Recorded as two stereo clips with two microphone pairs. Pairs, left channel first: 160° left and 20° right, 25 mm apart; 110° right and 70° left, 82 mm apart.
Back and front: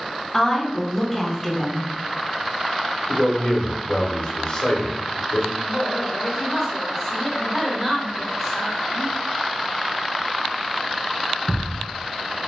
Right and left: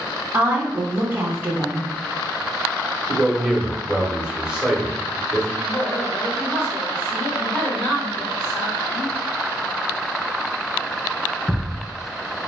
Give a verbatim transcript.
I will look after them. Go near the Robbie's recital. Well, if you must go to see it, you better not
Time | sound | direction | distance
0.3 | a woman speaking | 105° left | 0.9 m
3.1 | a man speaking | 145° left | 1.0 m
5.6 | a woman speaking | 50° right | 1.1 m
11.5 | a thud | 50° right | 1.0 m